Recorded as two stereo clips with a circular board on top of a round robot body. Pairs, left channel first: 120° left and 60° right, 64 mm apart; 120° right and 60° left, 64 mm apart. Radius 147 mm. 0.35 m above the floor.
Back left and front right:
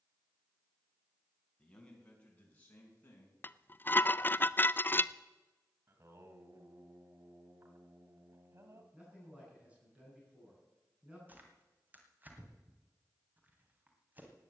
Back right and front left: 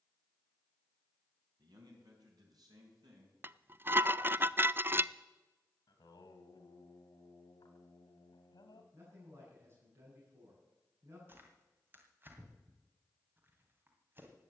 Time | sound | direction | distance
1.6 | a man speaking | 40° left | 4.5 m
3.4 | dishes clattering | 85° left | 0.6 m
5.9 | singing | 105° right | 2.5 m
8.9 | a man speaking | 10° left | 6.5 m
11.3 | tearing paper | straight ahead | 2.5 m